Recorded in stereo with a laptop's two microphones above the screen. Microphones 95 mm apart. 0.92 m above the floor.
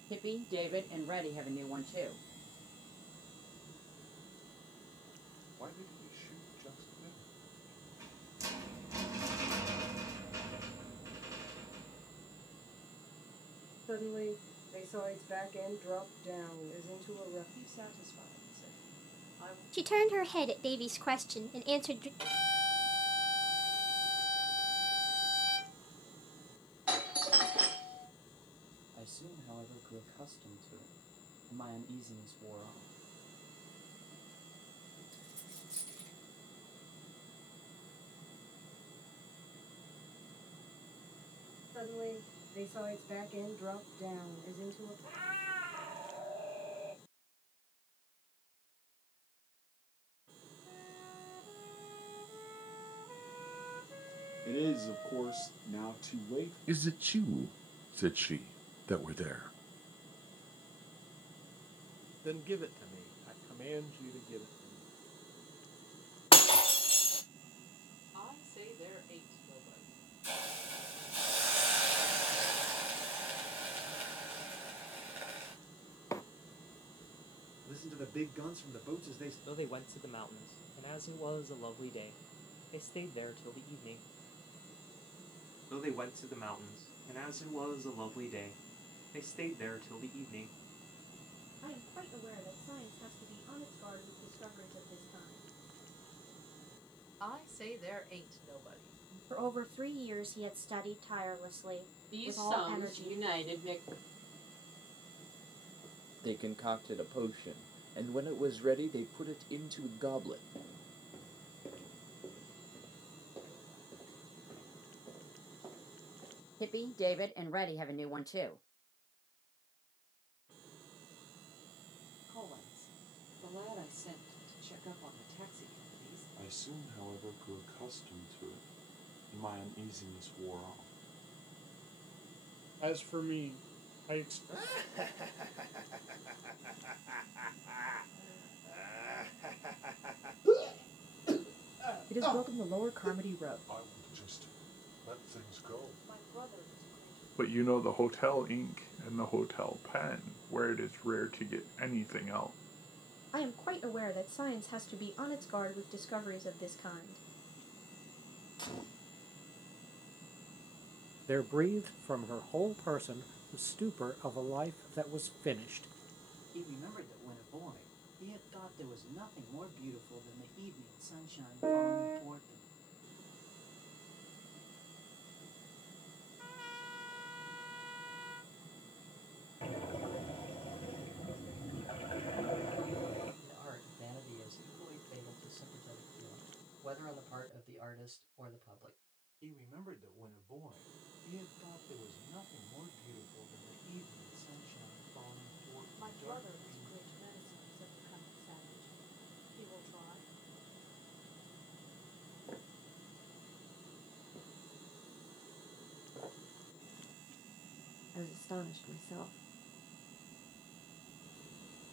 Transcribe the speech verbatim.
Hippie, David, and Reddy have a new one too. Why did he shoot Justin? Suddenly, they saw its back end drop down as into a rough. Be satisfied, said he. She turned her head at Davy's question and answered. I soon, however, grew accustomed to it, and my uneasiness wore off. Suddenly, they saw its back end drop down as into a... It is, of course, now too late. Is it you, said she, that were there? Then give it to me. I command you to give it to me. I say there ain't nobody. Listen to the big guns from the boats as they... So they went to the mountains, and as it was a lovely day, they stayed there till the evening. So they went to the mountains, and as it was a lovely day, they stayed there till the evening. I am quite aware that science has to be on its guard with discoveries of this kind. I say there ain't nobody. For over three years he had studied tirelessly. These with all energy. United Nick. They concocted a potion, and when it was ready they put it into a goblet. Hippie, David, and Reddy have a new one too. Collins, the lad I sent to check up on the taxi companies. I soon, however, grew accustomed to it, and my uneasiness wore off. As for me, I expect... It has broken the lower Carmody Road. I would just let things go. My brother was great. But you know the hotel ink and the hotel pen, where it is rare to get anything else. I am quite aware that science has to be on its guard with discoveries of this kind. There breathed from her whole person the stupor of a life that was finished. He remembered that when a boy, he had thought there was nothing more beautiful than the evening sunshine falling toward them. In art, vanity is equally fatal to sympathetic feeling, whether on the part of the artist or the public. He remembered that when a boy, he had thought there was nothing more beautiful than the evening sunshine falling toward the My brother is great medicine, said the cunning savage. He will try. I was astonished myself.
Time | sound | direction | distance
0.1 | a woman speaking | 45° right (ahead or behind) | 0.8 m
5.6 | a man speaking | 35° right (ahead or behind) | 1.8 m
7.8 | a rattle | 30° right (ahead or behind) | 1.0 m
13.9 | a woman speaking | 5° left (ahead or behind) | 1.7 m
17.6 | a woman speaking | 55° right (ahead or behind) | 2.0 m
19.7 | a woman speaking | centre (ahead or behind) | 0.7 m
22.2 | a violin | 70° right (ahead or behind) | 3.5 m
26.9 | a doorbell | 15° right (ahead or behind) | 1.9 m
28.9 | a man speaking | 60° right (ahead or behind) | 1.9 m
35.1 | a dropped coin | 35° right (ahead or behind) | 3.5 m
41.7 | a woman speaking | 25° right (ahead or behind) | 2.5 m
45.0 | a cat meowing | 65° right (ahead or behind) | 2.5 m
50.6 | a flute | 35° right (ahead or behind) | 1.8 m
54.5 | a man speaking | 40° left (ahead or behind) | 1.3 m
56.7 | a man speaking | 20° right (ahead or behind) | 0.5 m
62.2 | a man speaking | 25° right (ahead or behind) | 0.9 m
66.3 | breaking glass | 65° left (ahead or behind) | 0.7 m
68.1 | a woman speaking | 80° right | 2.5 m
70.2 | a hiss | 20° right (ahead or behind) | 2.5 m
76.1 | a microwave | 30° left (ahead or behind) | 0.6 m
77.7 | a man speaking | 15° right (ahead or behind) | 2 m
79.5 | a man speaking | 70° left (ahead or behind) | 0.6 m
85.7 | a man speaking | 10° left (ahead or behind) | 1.5 m
91.6 | a woman speaking | 30° right (ahead or behind) | 1.4 m
97.2 | a woman speaking | centre (ahead or behind) | 1.3 m
99.3 | a woman speaking | 65° right (ahead or behind) | 1.2 m
102.1 | a woman speaking | 85° right | 3 m
103.9 | footsteps | 35° right (ahead or behind) | 1.1 m
106.2 | a man speaking | 50° right (ahead or behind) | 0.8 m
110.5 | footsteps | 55° left (ahead or behind) | 1.5 m
116.6 | a woman speaking | 35° left (ahead or behind) | 0.7 m
122.3 | a woman speaking | 70° right (ahead or behind) | 2.5 m
126.4 | a man speaking | 35° right (ahead or behind) | 2 m
132.8 | a man speaking | 75° right (ahead or behind) | 1.2 m
134.5 | laughter | 30° right (ahead or behind) | 1.1 m
140.4 | a shout | 35° left (ahead or behind) | 1.2 m
142.1 | a woman speaking | 30° right (ahead or behind) | 1.1 m
143.7 | a man speaking | 65° right (ahead or behind) | 3.5 m
146.1 | a woman speaking | 75° right (ahead or behind) | 2.5 m
147.4 | a man speaking | 25° left (ahead or behind) | 0.8 m
153.3 | a woman speaking | 50° left (ahead or behind) | 0.9 m
158.6 | a gunshot | 50° left (ahead or behind) | 0.6 m
161.3 | a man speaking | 25° right (ahead or behind) | 0.6 m
166.5 | a man speaking | 50° right (ahead or behind) | 2 m
171.6 | a piano | 20° right (ahead or behind) | 0.9 m
176.4 | a trumpet | 5° right (ahead or behind) | 0.9 m
179.6 | breathing | 75° left (ahead or behind) | 0.7 m
183.4 | a man speaking | 70° right (ahead or behind) | 3.5 m
189.4 | a man speaking | 75° right (ahead or behind) | 3 m
196.0 | a woman speaking | 55° right (ahead or behind) | 3 m
202.5 | footsteps | 35° left (ahead or behind) | 1.0 m
208.1 | a woman speaking | 40° left (ahead or behind) | 0.6 m